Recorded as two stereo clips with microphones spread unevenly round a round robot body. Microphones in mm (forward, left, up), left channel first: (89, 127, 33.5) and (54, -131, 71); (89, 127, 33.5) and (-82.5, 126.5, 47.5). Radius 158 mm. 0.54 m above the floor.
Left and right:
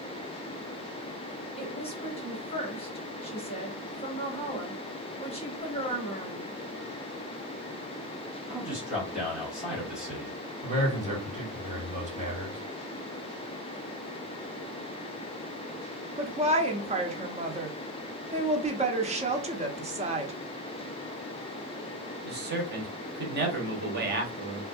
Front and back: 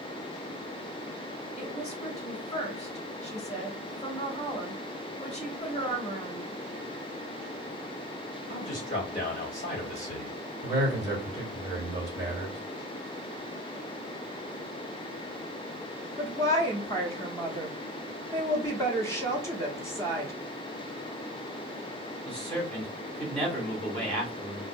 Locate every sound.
1.6 s a woman speaking: 30° left, 1.6 m
8.5 s a man speaking: 5° right, 1.6 m
10.6 s a man speaking: 35° right, 1.8 m
16.2 s a woman speaking: 40° right, 0.7 m
22.2 s a man speaking: 75° right, 1.1 m